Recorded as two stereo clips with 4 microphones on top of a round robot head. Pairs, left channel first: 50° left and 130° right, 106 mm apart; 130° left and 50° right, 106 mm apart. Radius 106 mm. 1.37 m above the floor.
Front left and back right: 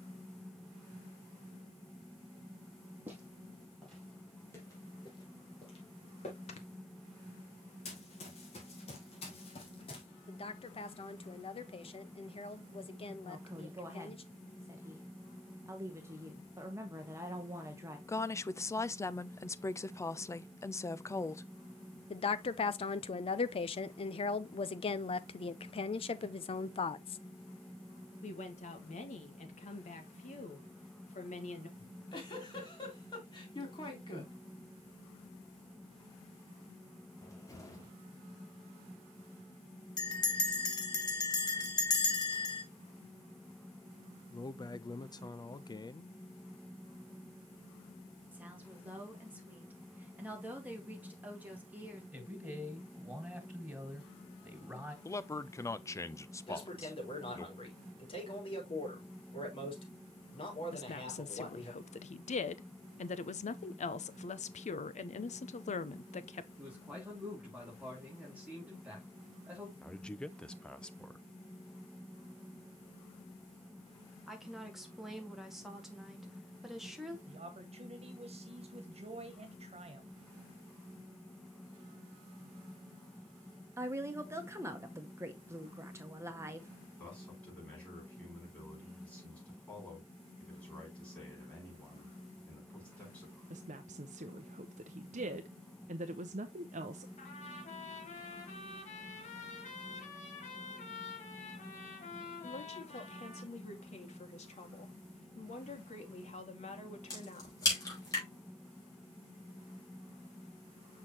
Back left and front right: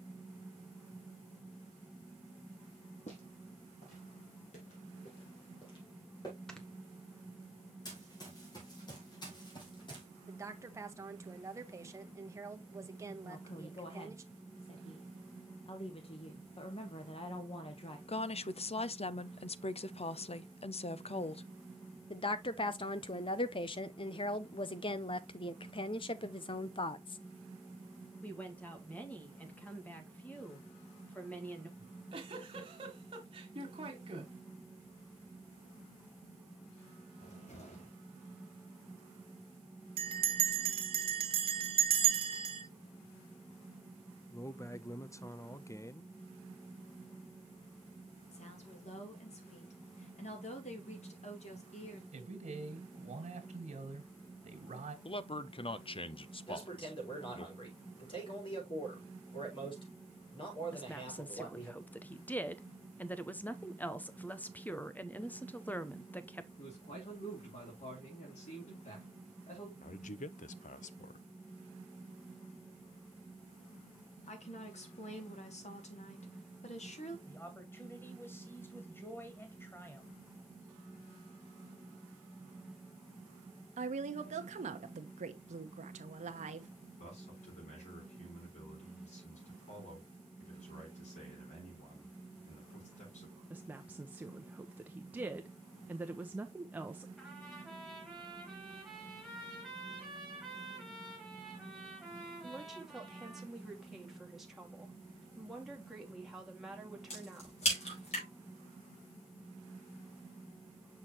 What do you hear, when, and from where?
3.1 s footsteps: 155° left, 3 m; by 6.4 s 75° left, 4 m
6.5 s snoring: 50° left, 1.4 m
7.8 s running footsteps: 75° left, 3.5 m; by 10.1 s 85° left, 2.0 m
10.3 s a woman speaking: 15° left, 1.1 m
13.2 s a woman speaking: 165° left, 1.3 m
18.1 s a woman speaking: 110° left, 0.6 m
22.1 s a woman speaking: 85° left, 0.5 m
28.2 s a woman speaking: 55° left, 1.8 m
31.8 s a giggle: straight ahead, 1.7 m
37.2 s a cupboard door: 110° left, 1.9 m
40.0 s a bell: 5° right, 1.1 m
44.3 s a man speaking: 80° left, 0.6 m
48.3 s a woman speaking: 150° left, 2 m
52.1 s a man speaking: 55° right, 2.0 m
55.0 s a man speaking: 105° left, 0.7 m
56.5 s a man speaking: 90° left, 4 m
60.7 s a woman speaking: 55° left, 0.7 m
66.6 s a man speaking: 145° left, 3 m
69.8 s a man speaking: 130° left, 0.6 m
74.3 s a woman speaking: 140° left, 2.0 m
77.3 s a man speaking: 160° right, 1.7 m
83.8 s a woman speaking: 65° right, 1.0 m
87.0 s a man speaking: 125° left, 5.5 m
93.5 s a woman speaking: 125° right, 0.5 m
97.2 s a trumpet: 50° left, 4 m
102.4 s a woman speaking: 40° left, 2 m
107.1 s a crack: 105° left, 4 m